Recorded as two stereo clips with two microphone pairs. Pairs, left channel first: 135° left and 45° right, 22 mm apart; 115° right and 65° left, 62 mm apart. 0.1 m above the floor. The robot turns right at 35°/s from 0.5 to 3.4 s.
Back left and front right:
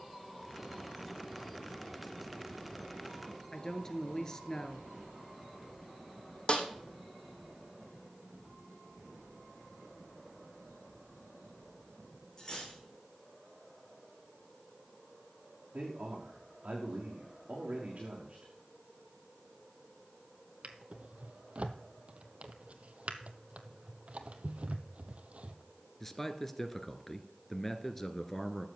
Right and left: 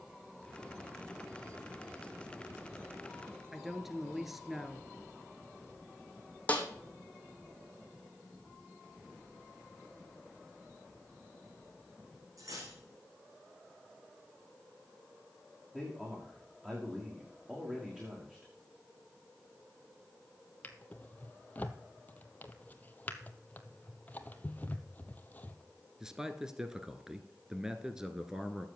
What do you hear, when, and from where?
3.5 s a man speaking: 145° left, 1.3 m
6.5 s a snare drum: straight behind, 1.9 m
12.4 s cutlery clinking: 85° left, 3.5 m
15.7 s a man speaking: 10° right, 6.5 m
20.6 s a drawer: 55° right, 0.9 m
26.0 s a man speaking: 125° left, 1.1 m